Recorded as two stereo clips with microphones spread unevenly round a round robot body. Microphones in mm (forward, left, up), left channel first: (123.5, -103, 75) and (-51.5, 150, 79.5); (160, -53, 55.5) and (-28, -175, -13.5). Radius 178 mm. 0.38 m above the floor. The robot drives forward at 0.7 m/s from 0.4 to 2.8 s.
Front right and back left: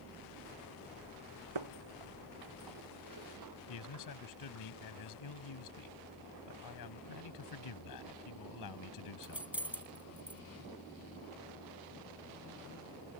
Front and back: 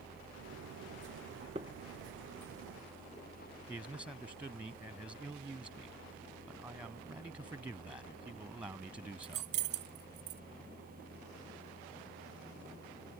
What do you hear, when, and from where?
1.6 s footsteps: 135° left; by 4.7 s 80° left
3.7 s a man speaking: 70° right
9.2 s keys jangling: 150° right